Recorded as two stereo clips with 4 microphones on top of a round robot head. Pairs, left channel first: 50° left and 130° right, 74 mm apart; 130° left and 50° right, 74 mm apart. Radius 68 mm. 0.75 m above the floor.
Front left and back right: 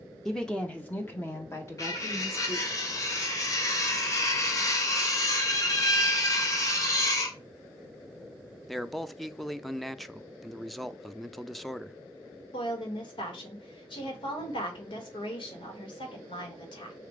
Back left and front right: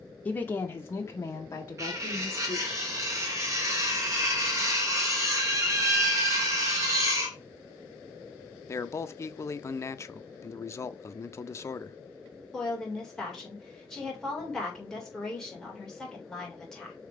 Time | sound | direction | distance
0.2 | a woman speaking | 130° left | 0.9 m
1.8 | cutlery clinking | straight ahead | 1.4 m
8.7 | a man speaking | 140° left | 0.5 m
12.5 | a woman speaking | 45° left | 2.5 m